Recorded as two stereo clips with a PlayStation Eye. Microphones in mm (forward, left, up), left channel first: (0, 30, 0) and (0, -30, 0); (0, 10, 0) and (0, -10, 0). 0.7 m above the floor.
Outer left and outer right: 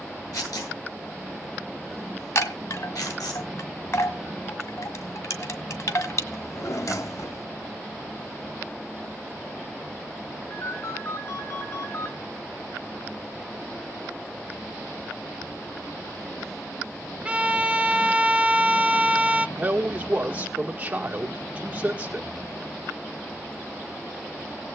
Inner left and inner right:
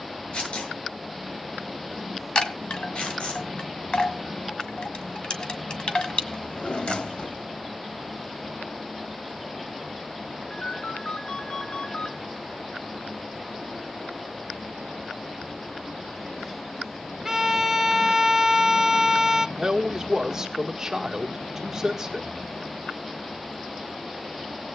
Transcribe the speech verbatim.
I always was, from a child, too sensitive.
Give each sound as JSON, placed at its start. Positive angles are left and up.
{"t": 0.3, "sound": "tearing paper", "side_deg": 70, "distance_m": 8.0}
{"t": 2.4, "sound": "a chime", "side_deg": 50, "distance_m": 1.9}
{"t": 6.3, "sound": "a drawer", "side_deg": 60, "distance_m": 1.3}
{"t": 10.5, "sound": "a ringtone", "side_deg": 60, "distance_m": 5.5}
{"t": 17.2, "sound": "a violin", "side_deg": -20, "distance_m": 0.6}
{"t": 19.6, "sound": "a man speaking", "side_deg": -25, "distance_m": 1.5}